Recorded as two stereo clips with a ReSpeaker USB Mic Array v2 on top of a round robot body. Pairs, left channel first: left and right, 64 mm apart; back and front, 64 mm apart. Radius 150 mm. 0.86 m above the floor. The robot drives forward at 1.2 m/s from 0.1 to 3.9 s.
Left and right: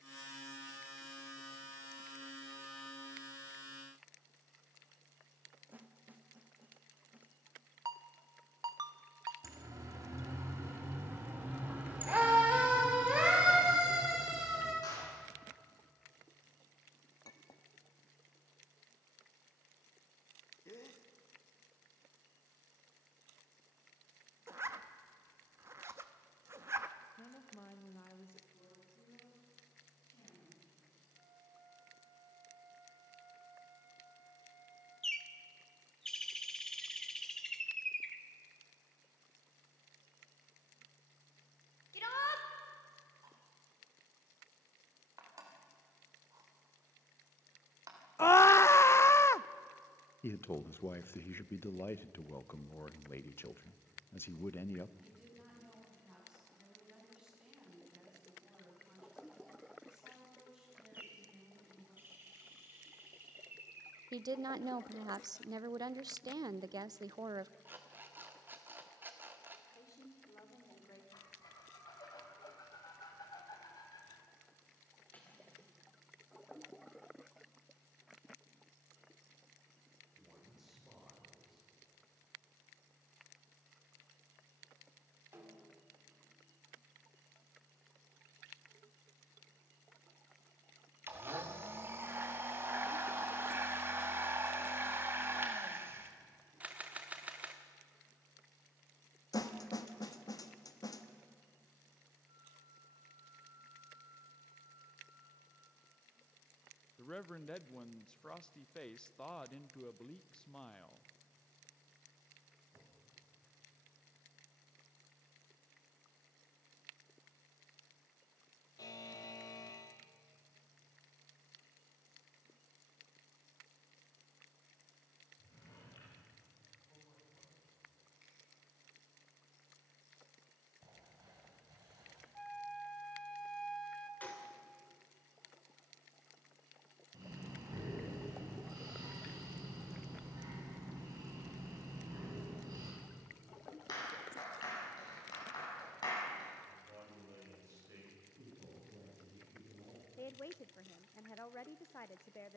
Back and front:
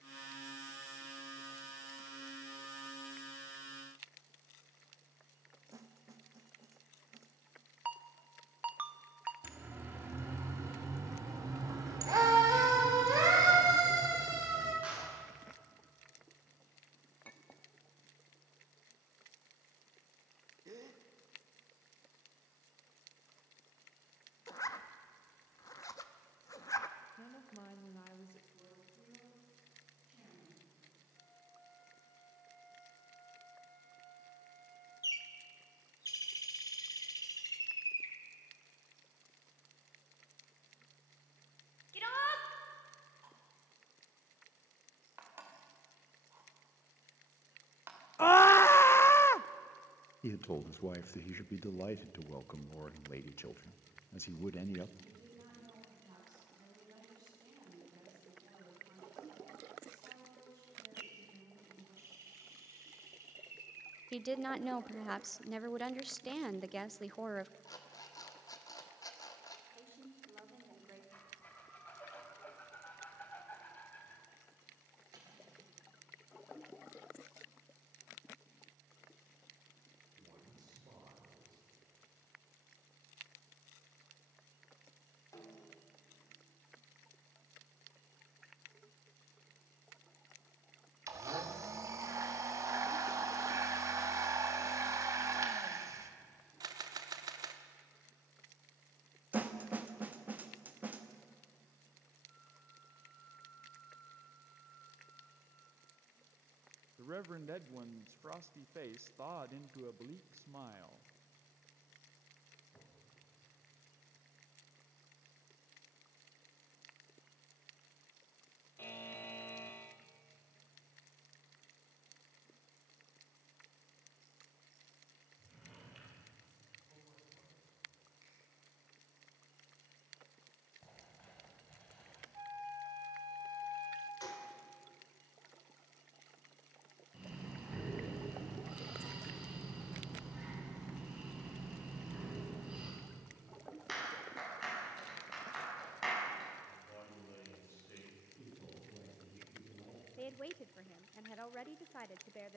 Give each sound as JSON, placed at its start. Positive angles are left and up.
{"t": 5.7, "sound": "a snare drum", "azimuth_deg": -30, "distance_m": 1.4}
{"t": 7.8, "sound": "a ringtone", "azimuth_deg": -65, "distance_m": 0.7}
{"t": 9.4, "sound": "a siren", "azimuth_deg": -60, "distance_m": 2.5}
{"t": 14.8, "sound": "a clap", "azimuth_deg": 70, "distance_m": 9.0}
{"t": 17.2, "sound": "a clink", "azimuth_deg": 115, "distance_m": 0.9}
{"t": 20.6, "sound": "a gasp", "azimuth_deg": 40, "distance_m": 0.9}
{"t": 24.5, "sound": "a zipper", "azimuth_deg": -140, "distance_m": 0.8}
{"t": 27.2, "sound": "a woman speaking", "azimuth_deg": 135, "distance_m": 1.4}
{"t": 28.5, "sound": "a woman speaking", "azimuth_deg": 70, "distance_m": 9.0}
{"t": 31.1, "sound": "a flute", "azimuth_deg": -135, "distance_m": 8.0}
{"t": 35.0, "sound": "a bird", "azimuth_deg": 170, "distance_m": 1.3}
{"t": 41.9, "sound": "a shout", "azimuth_deg": 125, "distance_m": 2.5}
{"t": 43.2, "sound": "cutlery clinking", "azimuth_deg": -55, "distance_m": 2.5}
{"t": 48.2, "sound": "a scream", "azimuth_deg": 135, "distance_m": 0.6}
{"t": 50.2, "sound": "a man speaking", "azimuth_deg": 135, "distance_m": 0.7}
{"t": 55.0, "sound": "a woman speaking", "azimuth_deg": -10, "distance_m": 7.0}
{"t": 60.9, "sound": "a bird", "azimuth_deg": -40, "distance_m": 0.6}
{"t": 64.1, "sound": "a woman speaking", "azimuth_deg": -90, "distance_m": 0.5}
{"t": 67.7, "sound": "an alarm clock", "azimuth_deg": -150, "distance_m": 1.6}
{"t": 69.8, "sound": "a woman speaking", "azimuth_deg": 55, "distance_m": 3.0}
{"t": 71.1, "sound": "a squeak", "azimuth_deg": 115, "distance_m": 2.5}
{"t": 75.1, "sound": "cutlery clinking", "azimuth_deg": 25, "distance_m": 4.0}
{"t": 80.2, "sound": "a man speaking", "azimuth_deg": -5, "distance_m": 5.5}
{"t": 85.3, "sound": "a snare drum", "azimuth_deg": -145, "distance_m": 2.5}
{"t": 91.1, "sound": "a blender", "azimuth_deg": -35, "distance_m": 1.7}
{"t": 96.6, "sound": "a camera shutter", "azimuth_deg": -20, "distance_m": 0.6}
{"t": 99.3, "sound": "a snare drum", "azimuth_deg": 65, "distance_m": 1.3}
{"t": 102.3, "sound": "a flute", "azimuth_deg": -100, "distance_m": 2.5}
{"t": 107.0, "sound": "a man speaking", "azimuth_deg": 15, "distance_m": 0.6}
{"t": 112.7, "sound": "a whoosh", "azimuth_deg": -140, "distance_m": 8.0}
{"t": 118.8, "sound": "a buzzer", "azimuth_deg": 120, "distance_m": 0.8}
{"t": 125.4, "sound": "a drawer", "azimuth_deg": 85, "distance_m": 7.5}
{"t": 126.9, "sound": "a man speaking", "azimuth_deg": 45, "distance_m": 8.0}
{"t": 128.2, "sound": "a finger snap", "azimuth_deg": -20, "distance_m": 7.0}
{"t": 130.8, "sound": "writing", "azimuth_deg": -110, "distance_m": 4.5}
{"t": 132.3, "sound": "a flute", "azimuth_deg": 10, "distance_m": 1.7}
{"t": 134.2, "sound": "a gunshot", "azimuth_deg": 155, "distance_m": 2.0}
{"t": 137.1, "sound": "breathing", "azimuth_deg": -70, "distance_m": 7.0}
{"t": 143.9, "sound": "a clap", "azimuth_deg": 95, "distance_m": 8.5}
{"t": 146.7, "sound": "a man speaking", "azimuth_deg": -130, "distance_m": 6.0}
{"t": 148.4, "sound": "a man speaking", "azimuth_deg": -80, "distance_m": 8.0}
{"t": 150.2, "sound": "a woman speaking", "azimuth_deg": 120, "distance_m": 0.5}